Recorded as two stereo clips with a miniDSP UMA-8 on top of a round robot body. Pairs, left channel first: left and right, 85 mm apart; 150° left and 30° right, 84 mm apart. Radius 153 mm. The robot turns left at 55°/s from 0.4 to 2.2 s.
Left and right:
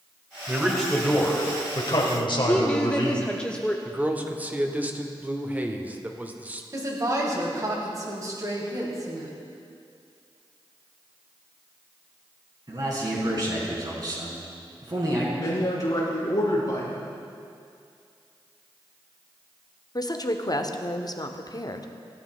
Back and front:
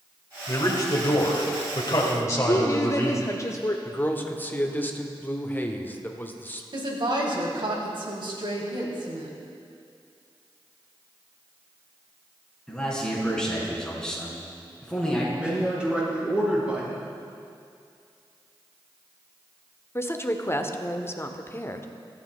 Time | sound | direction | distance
0.5 | a man speaking | 165° right | 3 m
2.5 | a woman speaking | 165° left | 1.3 m
3.9 | a man speaking | 150° right | 1.9 m
6.7 | a woman speaking | 45° right | 3.5 m
12.7 | a man speaking | 130° right | 5 m
15.4 | a man speaking | 50° left | 6.5 m
19.9 | a woman speaking | 100° left | 1.5 m